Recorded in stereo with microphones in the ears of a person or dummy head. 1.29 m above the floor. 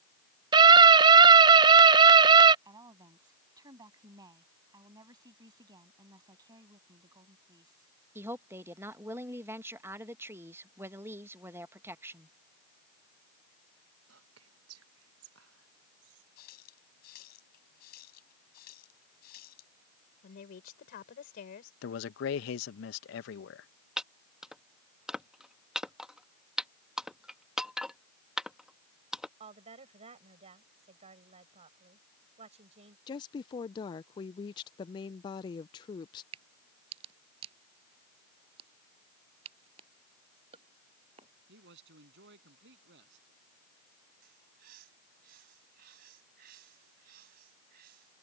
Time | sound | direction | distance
0.5 | a scream | 25° right (ahead or behind) | ?
2.6 | a woman speaking | 25° right (ahead or behind) | ?
8.2 | a woman speaking | 15° right (ahead or behind) | ?
14.1 | whispering | 80° right | ?
16.4 | a running tap | 60° left (ahead or behind) | ?
20.2 | a woman speaking | 55° left (ahead or behind) | ?
21.8 | a man speaking | 65° left (ahead or behind) | ?
24.0 | chopping | centre (ahead or behind) | ?
29.4 | a woman speaking | 40° right (ahead or behind) | ?
33.1 | a woman speaking | 30° left (ahead or behind) | ?
36.3 | a crack | 35° right (ahead or behind) | ?
41.5 | a man speaking | 70° right (ahead or behind) | ?
44.2 | a bird | 60° right (ahead or behind) | ?